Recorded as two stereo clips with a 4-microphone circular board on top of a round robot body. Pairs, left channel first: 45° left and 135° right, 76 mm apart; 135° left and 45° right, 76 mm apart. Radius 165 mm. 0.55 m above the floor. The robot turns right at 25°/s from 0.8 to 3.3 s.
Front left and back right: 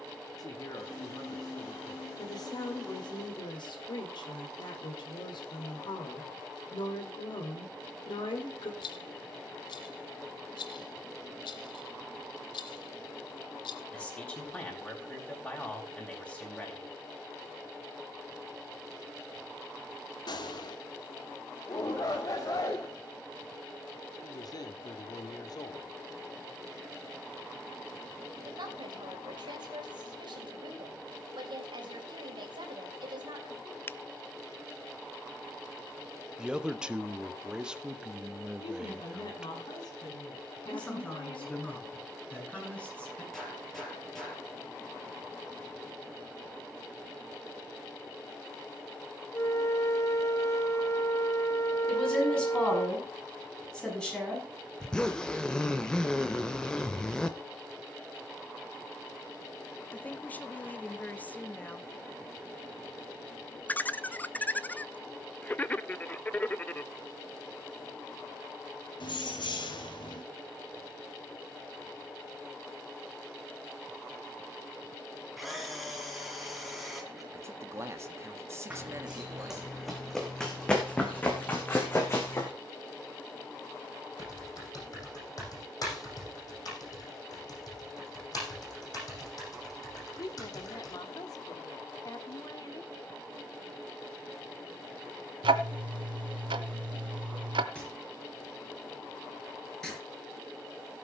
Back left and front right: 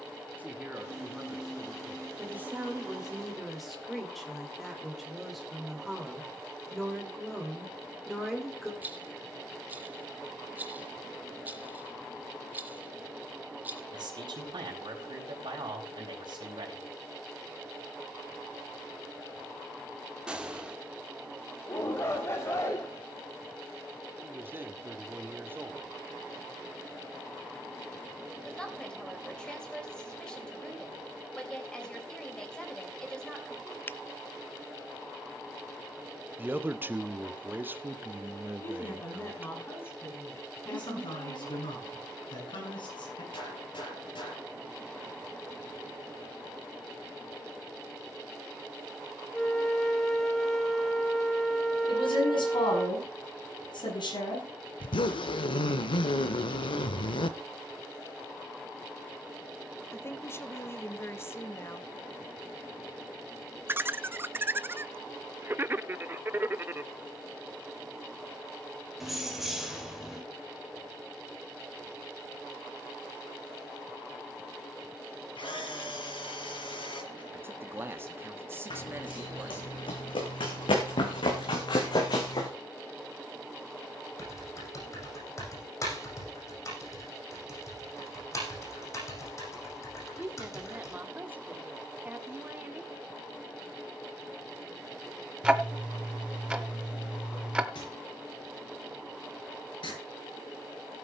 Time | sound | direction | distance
0.4 | a man speaking | 20° left | 2.0 m
2.2 | a woman speaking | 20° left | 2.5 m
8.8 | a rattle | 25° left | 0.7 m
13.9 | a man speaking | 25° right | 4.5 m
20.3 | a gunshot | 35° left | 1.9 m
21.7 | a shout | 85° left | 1.9 m
24.2 | a man speaking | 20° left | 1.5 m
28.4 | a woman speaking | 145° right | 3 m
33.9 | a finger snap | 90° left | 0.7 m
36.4 | a man speaking | 65° right | 1.3 m
38.6 | a woman speaking | 75° left | 6.5 m
40.7 | a man speaking | 120° left | 7 m
43.3 | a gunshot | 130° left | 5.5 m
49.3 | a flute | 55° left | 1.3 m
51.9 | a woman speaking | 125° left | 6.5 m
54.8 | a zipper | 125° left | 0.6 m
59.9 | a woman speaking | 105° left | 1.4 m
63.7 | laughter | 5° right | 0.8 m
69.0 | keys jangling | 45° left | 2.5 m
75.4 | a camera shutter | 135° left | 2.5 m
77.3 | a man speaking | 95° right | 1.6 m
78.7 | running footsteps | 155° left | 2 m
84.2 | typing on a keyboard | 90° left | 8.5 m
90.2 | a woman speaking | 20° left | 2 m
95.4 | ticking | 125° right | 0.6 m
97.8 | a squeak | 120° left | 6.5 m
99.8 | writing | 130° left | 6.5 m